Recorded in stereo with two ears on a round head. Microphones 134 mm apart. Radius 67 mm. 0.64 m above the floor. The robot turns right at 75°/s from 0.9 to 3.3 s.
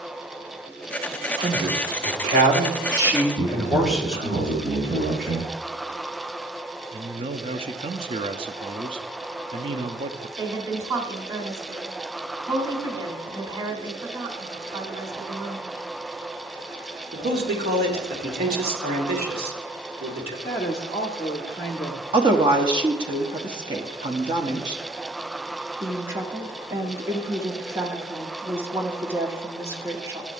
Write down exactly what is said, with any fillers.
Cattle, sheep, and horses will be the interruption. And you know how she comes here, I suppose. I mean, on what? They had been talking earnestly, hoping to win and apparently forgotten by the rest of the room. Suppose we call it a pretentious or ambitious. That is also kind of... Otherwise, she too had escaped undamaged. The intrepid and imprudent Famicom was one of the dead from this great shop.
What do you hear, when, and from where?
1.4 s a man speaking: 150° right, 1.3 m; by 4.4 s 5° right, 1.3 m
3.4 s a man speaking: 75° right (ahead or behind), 2.5 m
6.9 s a man speaking: 35° right (ahead or behind), 0.6 m
10.4 s a woman speaking: 25° right (ahead or behind), 1.7 m
17.1 s a man speaking: 65° right (ahead or behind), 2.0 m
20.4 s a woman speaking: 20° left (ahead or behind), 1.0 m
22.1 s a woman speaking: 30° right (ahead or behind), 1.0 m
25.8 s a woman speaking: 15° right (ahead or behind), 1.1 m